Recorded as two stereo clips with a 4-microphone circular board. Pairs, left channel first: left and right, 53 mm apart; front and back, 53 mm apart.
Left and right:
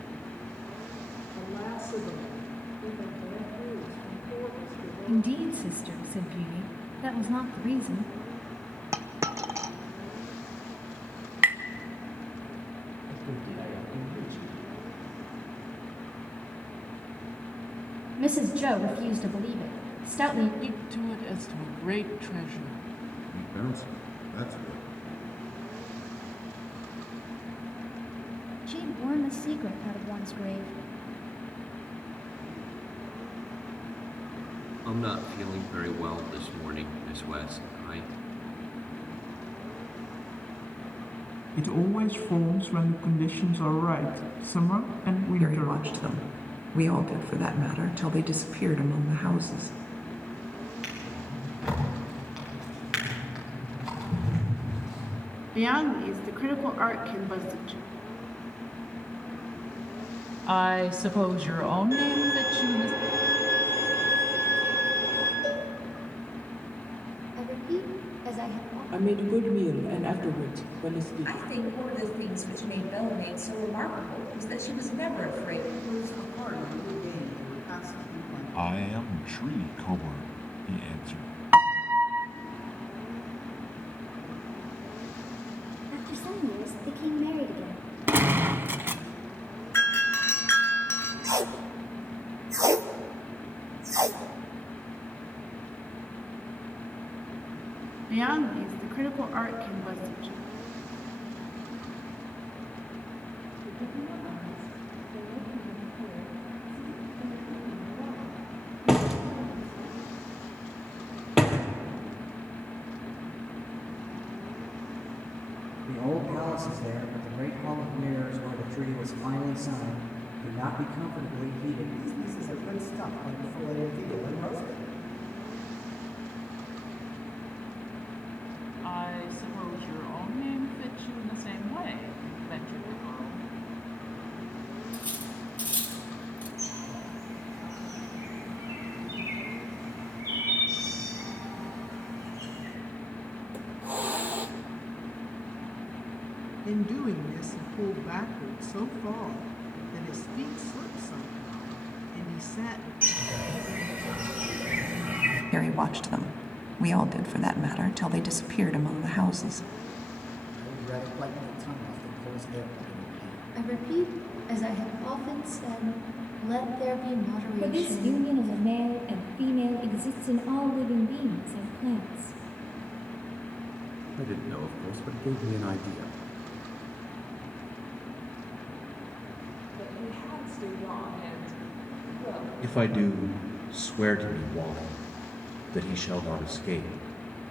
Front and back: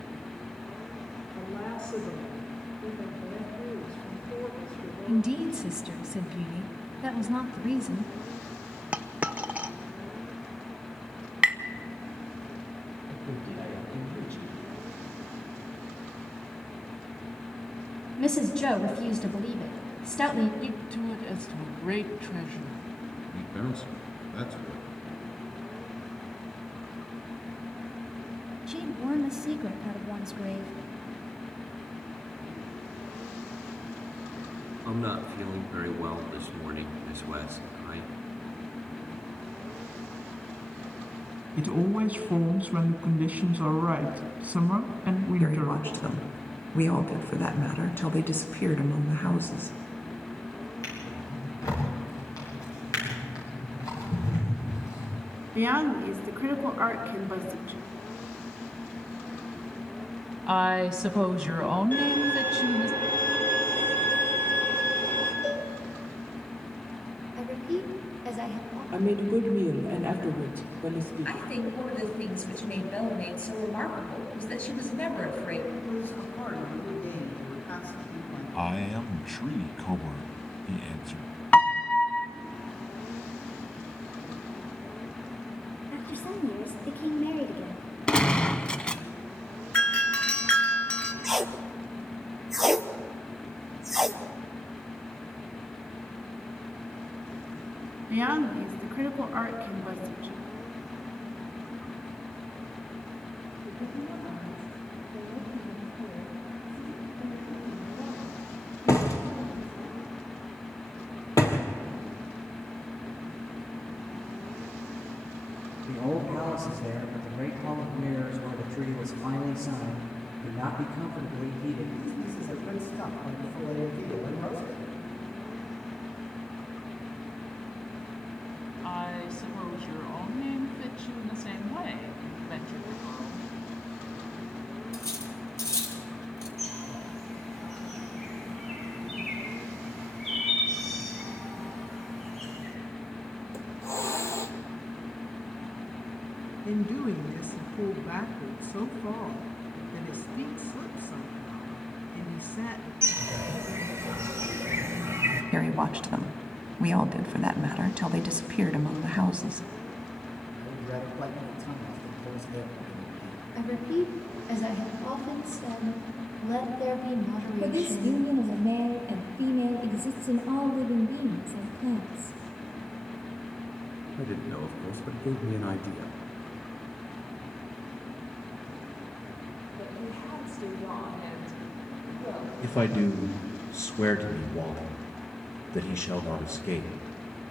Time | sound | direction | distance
1.4 | a woman speaking | 60° left | 2.5 m
5.1 | a woman speaking | 115° right | 1.6 m
8.9 | a dropped coin | 115° right | 0.7 m
11.4 | tapping | 115° right | 1.0 m
13.1 | a man speaking | 60° right | 8 m
18.2 | a woman speaking | 60° right | 1.4 m
20.6 | a woman speaking | 45° left | 1.0 m
23.3 | a man speaking | 75° left | 2.5 m
28.7 | a woman speaking | 120° left | 1.0 m
34.9 | a man speaking | 145° right | 1.9 m
41.6 | a woman speaking | 130° left | 1.4 m
45.4 | a woman speaking | 40° right | 2.5 m
50.8 | a drawer | 10° right | 9 m
55.5 | a woman speaking | 150° right | 1.8 m
60.5 | a woman speaking | 125° right | 1.4 m
61.9 | a violin | 60° right | 5.5 m
65.4 | a cowbell | 100° right | 5.5 m
67.4 | a woman speaking | 95° right | 4 m
68.9 | a woman speaking | 130° right | 4.5 m
71.2 | a woman speaking | 55° left | 4.5 m
75.7 | a man speaking | 45° left | 9.5 m
78.5 | a man speaking | 85° left | 0.9 m
81.5 | a piano | 55° right | 0.8 m
85.9 | a woman speaking | 55° right | 4.5 m
88.1 | a gunshot | 65° right | 0.8 m
89.7 | a doorbell | 55° left | 2.5 m
91.2 | tape being pulled | 95° right | 1.1 m
98.1 | a woman speaking | 135° right | 2 m
103.6 | a woman speaking | 45° right | 5 m
108.9 | a door slam | 5° right | 3.5 m
115.9 | a man speaking | 75° right | 6 m
121.9 | a man speaking | 45° left | 10 m
128.8 | a woman speaking | 60° left | 1.5 m
134.9 | cutlery clinking | 35° left | 3 m
136.6 | a bird | 85° right | 6 m
143.5 | a hiss | 30° right | 1.6 m
146.6 | a woman speaking | 30° left | 1.7 m
153.0 | a bird | 140° right | 3 m
155.5 | a woman speaking | straight behind | 1.1 m
160.6 | a man speaking | 5° right | 3.5 m
163.6 | a woman speaking | 10° left | 3.5 m
167.6 | a woman speaking | 145° right | 5.5 m
174.2 | a man speaking | 40° right | 2 m
179.8 | a woman speaking | 15° left | 7 m
182.6 | a man speaking | 20° left | 3 m